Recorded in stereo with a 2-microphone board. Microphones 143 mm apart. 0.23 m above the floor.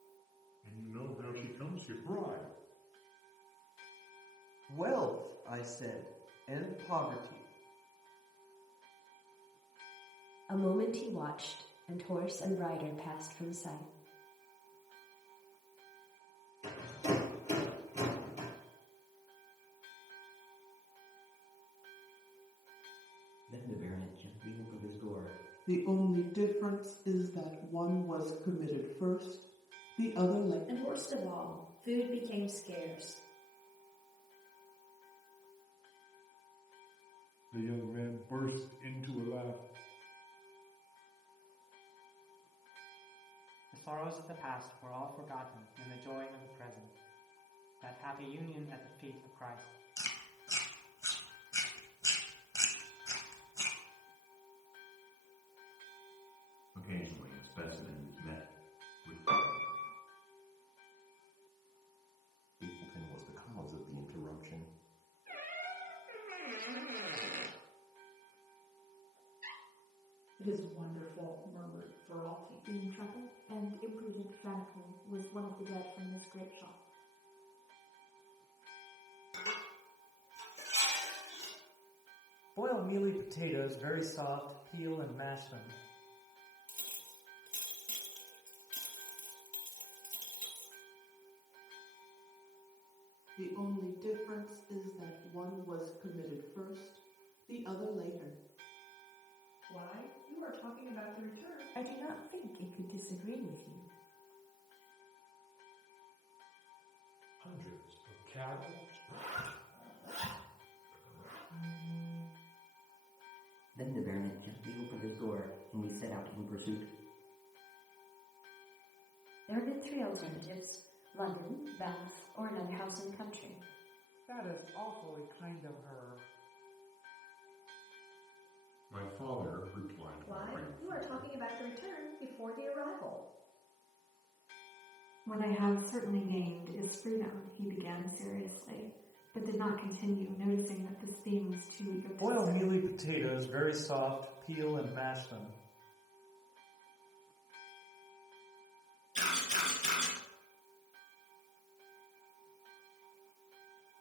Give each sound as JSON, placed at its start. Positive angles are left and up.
{"t": 0.6, "sound": "a man speaking", "side_deg": -15, "distance_m": 2.0}
{"t": 2.0, "sound": "a man speaking", "side_deg": 20, "distance_m": 1.6}
{"t": 4.7, "sound": "a woman speaking", "side_deg": -25, "distance_m": 1.2}
{"t": 10.5, "sound": "a woman speaking", "side_deg": 5, "distance_m": 1.3}
{"t": 16.6, "sound": "a rattle", "side_deg": -55, "distance_m": 3.5}
{"t": 23.5, "sound": "a man speaking", "side_deg": -55, "distance_m": 2.0}
{"t": 25.7, "sound": "a woman speaking", "side_deg": 30, "distance_m": 1.4}
{"t": 30.7, "sound": "a woman speaking", "side_deg": -70, "distance_m": 3.5}
{"t": 37.5, "sound": "a man speaking", "side_deg": 15, "distance_m": 1.1}
{"t": 43.7, "sound": "a man speaking", "side_deg": -5, "distance_m": 1.1}
{"t": 50.0, "sound": "chewing", "side_deg": 20, "distance_m": 1.0}
{"t": 56.8, "sound": "a man speaking", "side_deg": 15, "distance_m": 2.5}
{"t": 59.3, "sound": "a piano", "side_deg": -55, "distance_m": 3.5}
{"t": 62.6, "sound": "a man speaking", "side_deg": -25, "distance_m": 1.2}
{"t": 65.3, "sound": "a squeak", "side_deg": -80, "distance_m": 0.8}
{"t": 70.4, "sound": "a woman speaking", "side_deg": -65, "distance_m": 3.5}
{"t": 72.7, "sound": "a woman speaking", "side_deg": 15, "distance_m": 2.5}
{"t": 79.3, "sound": "dishes clattering", "side_deg": -45, "distance_m": 3.0}
{"t": 82.6, "sound": "a man speaking", "side_deg": 25, "distance_m": 1.0}
{"t": 86.7, "sound": "a clink", "side_deg": 65, "distance_m": 1.6}
{"t": 93.4, "sound": "a woman speaking", "side_deg": -30, "distance_m": 2.0}
{"t": 99.7, "sound": "a woman speaking", "side_deg": -70, "distance_m": 3.5}
{"t": 101.8, "sound": "a woman speaking", "side_deg": 15, "distance_m": 1.4}
{"t": 107.4, "sound": "a man speaking", "side_deg": -40, "distance_m": 3.5}
{"t": 109.1, "sound": "a zipper", "side_deg": -55, "distance_m": 4.0}
{"t": 111.5, "sound": "a phone buzzing", "side_deg": 50, "distance_m": 1.8}
{"t": 113.8, "sound": "a man speaking", "side_deg": -15, "distance_m": 2.0}
{"t": 119.5, "sound": "a woman speaking", "side_deg": 15, "distance_m": 1.3}
{"t": 124.3, "sound": "a woman speaking", "side_deg": 15, "distance_m": 1.1}
{"t": 128.9, "sound": "a man speaking", "side_deg": 0, "distance_m": 3.0}
{"t": 130.3, "sound": "a woman speaking", "side_deg": -25, "distance_m": 3.0}
{"t": 135.3, "sound": "a woman speaking", "side_deg": 10, "distance_m": 1.8}
{"t": 142.2, "sound": "a man speaking", "side_deg": -25, "distance_m": 1.0}
{"t": 149.2, "sound": "a camera shutter", "side_deg": -65, "distance_m": 2.5}